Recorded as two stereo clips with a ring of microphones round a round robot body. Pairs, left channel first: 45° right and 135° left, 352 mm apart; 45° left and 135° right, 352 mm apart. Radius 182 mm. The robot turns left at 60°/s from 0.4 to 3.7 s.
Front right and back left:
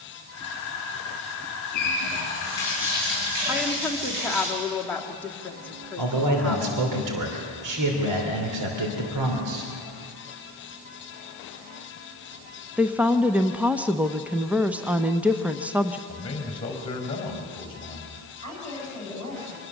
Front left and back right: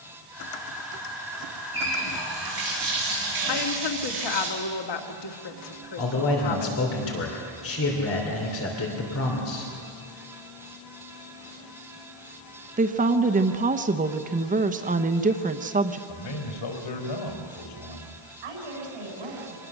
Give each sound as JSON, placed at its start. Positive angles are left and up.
{"t": 1.7, "sound": "a running tap", "azimuth_deg": -75, "distance_m": 9.5}
{"t": 3.5, "sound": "a woman speaking", "azimuth_deg": 55, "distance_m": 2.0}
{"t": 6.0, "sound": "a man speaking", "azimuth_deg": 95, "distance_m": 3.0}
{"t": 12.8, "sound": "a woman speaking", "azimuth_deg": -145, "distance_m": 0.9}
{"t": 16.1, "sound": "a man speaking", "azimuth_deg": 30, "distance_m": 4.0}
{"t": 18.4, "sound": "a woman speaking", "azimuth_deg": -150, "distance_m": 7.0}